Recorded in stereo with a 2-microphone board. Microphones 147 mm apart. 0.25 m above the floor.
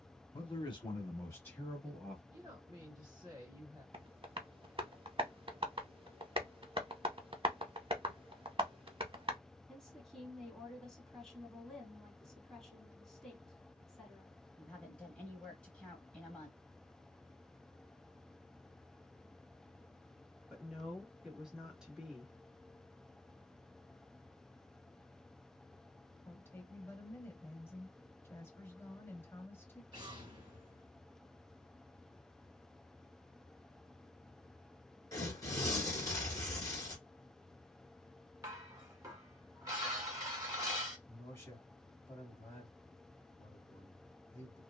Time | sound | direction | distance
0.3 | a man speaking | 35° left (ahead or behind) | 1.2 m
2.3 | a woman speaking | 25° right (ahead or behind) | 1.1 m
3.9 | tapping | 40° right (ahead or behind) | 0.6 m
9.7 | a woman speaking | 5° left (ahead or behind) | 1.9 m
14.6 | a woman speaking | 10° left (ahead or behind) | 1.0 m
20.5 | a woman speaking | 5° right (ahead or behind) | 1.2 m
26.2 | a woman speaking | 15° left (ahead or behind) | 1.0 m
29.9 | an explosion | 30° right (ahead or behind) | 1.3 m
35.1 | tearing paper | 25° left (ahead or behind) | 1.1 m
38.4 | dishes clattering | 25° right (ahead or behind) | 1.3 m
41.1 | a man speaking | 20° left (ahead or behind) | 1.7 m